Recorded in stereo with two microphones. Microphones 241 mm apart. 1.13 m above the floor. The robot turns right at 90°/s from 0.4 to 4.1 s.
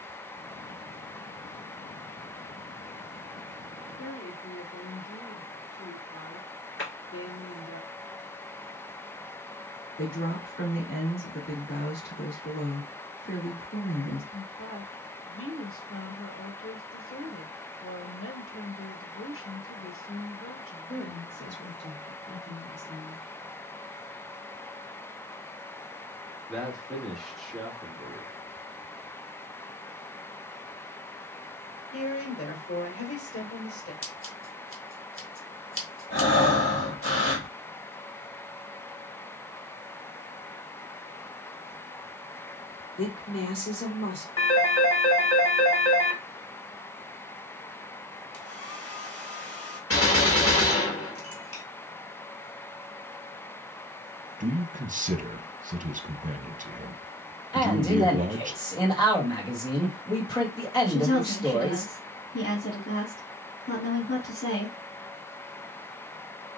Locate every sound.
4.0 s a woman speaking: 75° left (ahead or behind), 2.5 m; by 7.8 s 80° left, 2.5 m
6.8 s a clap: 60° left (ahead or behind), 3.5 m
10.0 s a woman speaking: 60° left (ahead or behind), 2.5 m
14.3 s a woman speaking: 65° left (ahead or behind), 1.2 m
20.9 s a woman speaking: 85° left, 3 m
26.5 s a man speaking: centre (ahead or behind), 1.7 m
31.9 s a woman speaking: 70° left (ahead or behind), 2.5 m
34.0 s scissors: 65° left (ahead or behind), 1.3 m
36.1 s breathing: 75° left (ahead or behind), 3.5 m
43.0 s a woman speaking: 85° left, 3 m
44.4 s a phone ringing: 60° left (ahead or behind), 1.6 m
48.3 s a hair dryer: 75° left (ahead or behind), 0.9 m
49.9 s a gunshot: 65° left (ahead or behind), 1.4 m
54.4 s a man speaking: 35° right (ahead or behind), 0.7 m
57.5 s a man speaking: 20° left (ahead or behind), 1.8 m
60.9 s a woman speaking: 60° left (ahead or behind), 2.5 m